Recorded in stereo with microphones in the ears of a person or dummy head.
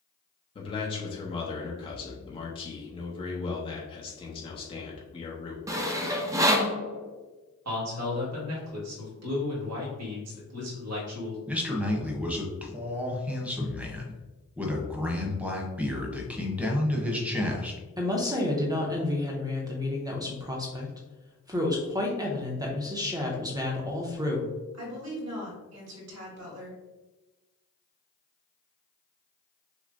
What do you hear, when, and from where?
0.6 s a man speaking: 30° left (ahead or behind), 0.8 m
5.7 s sawing: 20° right (ahead or behind), 0.5 m
7.7 s a man speaking: 85° right, 1.5 m
11.5 s a man speaking: 10° right (ahead or behind), 0.8 m
18.0 s a woman speaking: 10° right (ahead or behind), 0.7 m
24.7 s a woman speaking: 75° right (ahead or behind), 1.9 m